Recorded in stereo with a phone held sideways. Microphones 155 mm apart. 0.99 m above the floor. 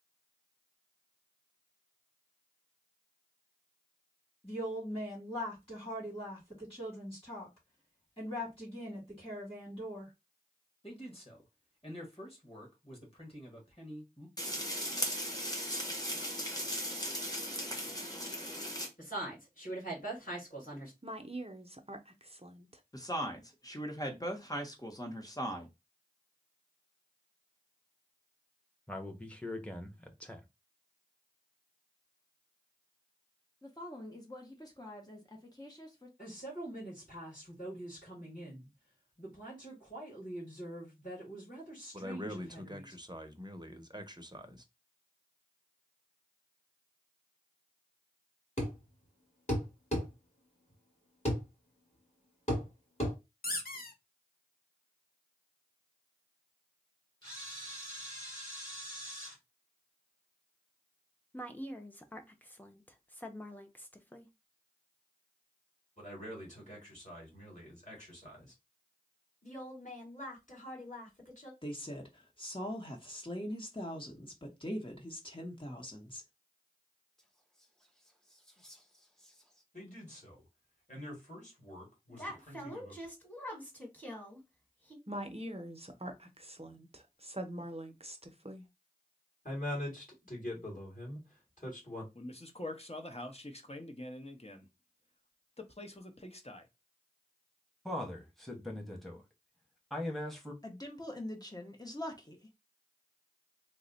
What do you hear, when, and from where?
4.4 s a woman speaking: 35° left (ahead or behind), 2 m
10.8 s a man speaking: 40° left (ahead or behind), 1.4 m
14.4 s frying: 25° left (ahead or behind), 0.8 m
19.0 s a woman speaking: 60° left (ahead or behind), 1.9 m
21.0 s a woman speaking: 40° right (ahead or behind), 0.5 m
22.9 s a woman speaking: 25° left (ahead or behind), 0.8 m
28.9 s a man speaking: 10° left (ahead or behind), 0.6 m
33.6 s a woman speaking: 25° left (ahead or behind), 0.7 m
36.2 s a woman speaking: 60° left (ahead or behind), 2.0 m
41.9 s a man speaking: 25° right (ahead or behind), 0.6 m
48.6 s a thud: 45° left (ahead or behind), 1.5 m
53.4 s a squeak: 75° left (ahead or behind), 0.6 m
57.2 s a camera shutter: 35° left (ahead or behind), 2 m
61.3 s a woman speaking: 10° left (ahead or behind), 0.5 m
66.0 s a man speaking: 50° left (ahead or behind), 2.5 m
69.4 s a woman speaking: 55° left (ahead or behind), 2 m
71.6 s a woman speaking: 35° left (ahead or behind), 0.7 m
77.2 s whispering: 5° left (ahead or behind), 0.7 m
79.7 s a man speaking: 50° left (ahead or behind), 2 m
82.1 s a woman speaking: 10° left (ahead or behind), 1.2 m
85.1 s a woman speaking: 40° right (ahead or behind), 0.6 m
89.5 s a man speaking: 60° left (ahead or behind), 1.9 m
92.2 s a man speaking: 45° left (ahead or behind), 0.6 m
97.8 s a man speaking: centre (ahead or behind), 0.9 m
100.6 s a woman speaking: 25° left (ahead or behind), 0.7 m